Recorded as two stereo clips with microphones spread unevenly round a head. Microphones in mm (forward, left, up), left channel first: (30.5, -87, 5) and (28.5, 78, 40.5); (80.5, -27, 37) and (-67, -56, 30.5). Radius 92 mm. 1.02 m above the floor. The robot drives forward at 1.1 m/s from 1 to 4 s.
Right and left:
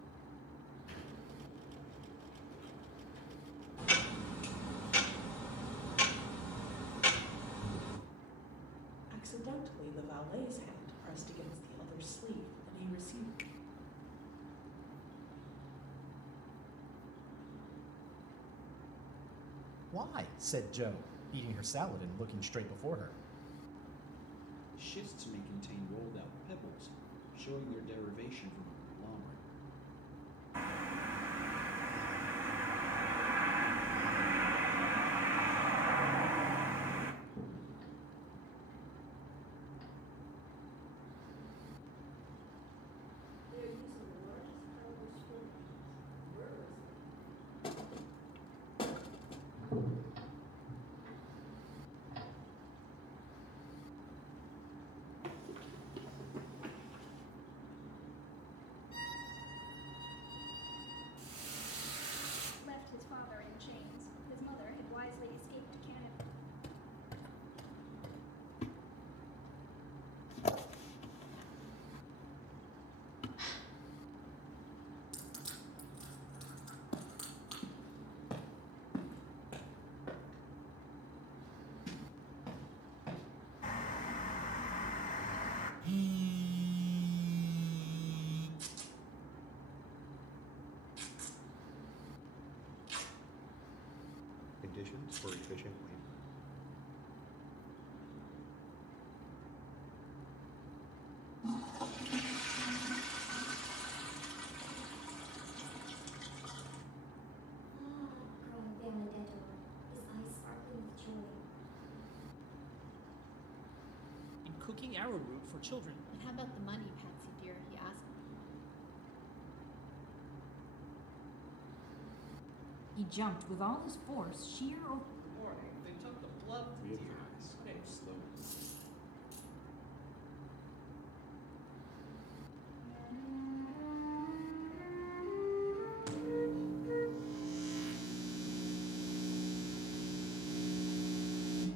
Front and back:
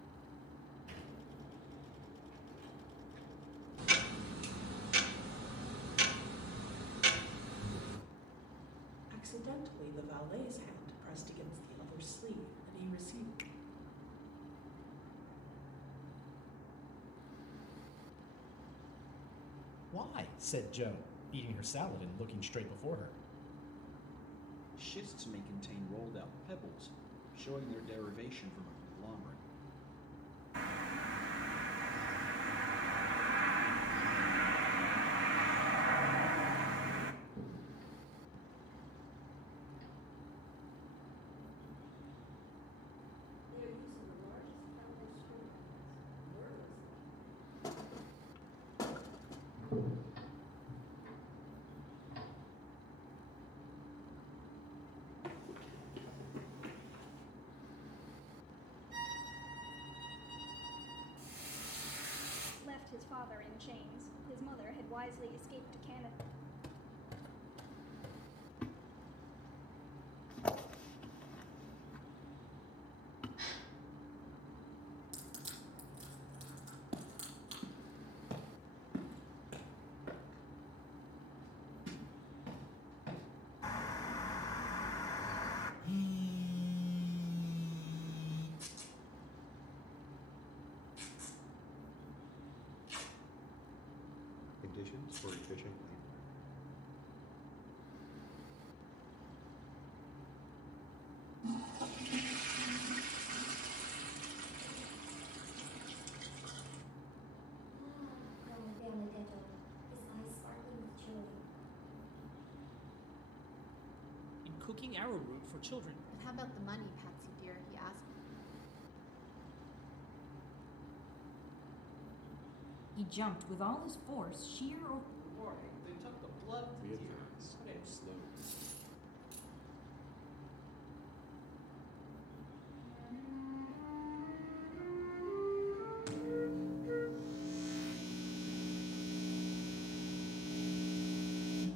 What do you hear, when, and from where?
0.9 s a sliding door: 135° right, 4.5 m; by 3.3 s 150° right, 6.5 m
3.8 s ticking: straight behind, 0.7 m
9.1 s a woman speaking: 165° right, 3 m
13.4 s a finger snap: 50° right, 1.4 m
19.9 s a man speaking: 20° left, 0.7 m
24.8 s a man speaking: 75° right, 0.7 m
30.5 s a bird: 165° left, 0.8 m
37.2 s a crack: 145° right, 4.5 m
43.5 s a woman speaking: 145° left, 3.5 m
47.6 s a thud: 35° right, 0.6 m
49.6 s a crack: 145° left, 2.5 m
55.2 s running footsteps: 130° left, 1.7 m; by 57.2 s 175° left, 1.7 m
58.9 s a violin: 155° right, 4.5 m
61.2 s frying: 150° left, 3 m
62.6 s a woman speaking: 100° right, 1.1 m
66.2 s footsteps: 55° right, 1.2 m; by 68.5 s 155° left, 1.7 m
68.6 s a thud: 55° right, 0.5 m
73.4 s a gasp: 150° right, 5 m
75.1 s crushing: straight behind, 4 m
76.9 s footsteps: 125° right, 1.8 m; by 83.2 s 175° left, 8.5 m
83.6 s a bird: 55° right, 1.5 m
85.8 s a phone buzzing: 85° left, 0.9 m
88.6 s tearing paper: 115° left, 2 m
94.6 s a man speaking: 20° right, 0.7 m
101.4 s a toilet flushing: 165° right, 0.9 m
107.7 s a woman speaking: 145° left, 4 m
114.5 s a man speaking: 160° left, 0.5 m
116.1 s a woman speaking: 55° right, 1.0 m
123.0 s a woman speaking: 40° right, 1.2 m
125.1 s a man speaking: 125° left, 2.5 m
126.8 s a man speaking: 135° right, 1.4 m
128.4 s a dropped coin: 165° right, 2.5 m
132.8 s a flute: 145° right, 4.5 m
136.1 s a microwave: 165° left, 2.5 m